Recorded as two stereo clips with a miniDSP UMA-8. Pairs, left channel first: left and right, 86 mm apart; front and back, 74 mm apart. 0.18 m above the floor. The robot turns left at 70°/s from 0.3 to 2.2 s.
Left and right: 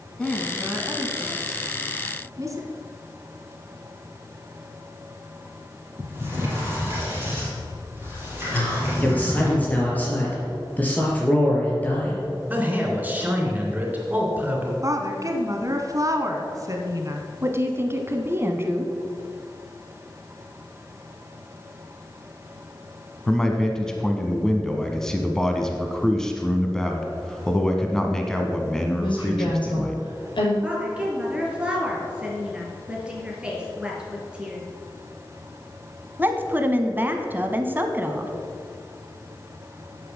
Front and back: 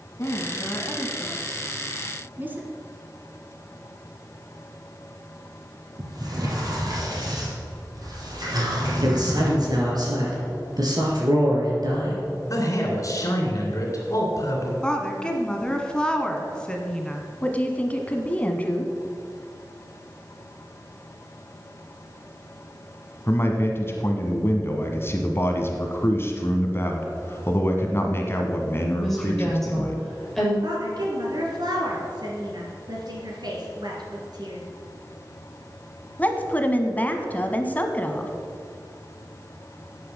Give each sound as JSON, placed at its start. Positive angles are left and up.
{"t": 0.2, "sound": "a woman speaking", "azimuth_deg": 10, "distance_m": 1.5}
{"t": 6.0, "sound": "a sliding door", "azimuth_deg": -150, "distance_m": 3.5}
{"t": 8.5, "sound": "a man speaking", "azimuth_deg": 160, "distance_m": 3.5}
{"t": 12.5, "sound": "a man speaking", "azimuth_deg": -25, "distance_m": 2.5}
{"t": 14.8, "sound": "a woman speaking", "azimuth_deg": -75, "distance_m": 1.4}
{"t": 17.4, "sound": "a woman speaking", "azimuth_deg": -55, "distance_m": 1.3}
{"t": 23.3, "sound": "a man speaking", "azimuth_deg": 10, "distance_m": 1.3}
{"t": 29.0, "sound": "a woman speaking", "azimuth_deg": 85, "distance_m": 5.0}
{"t": 30.6, "sound": "a woman speaking", "azimuth_deg": -165, "distance_m": 3.0}
{"t": 36.2, "sound": "a woman speaking", "azimuth_deg": -45, "distance_m": 1.1}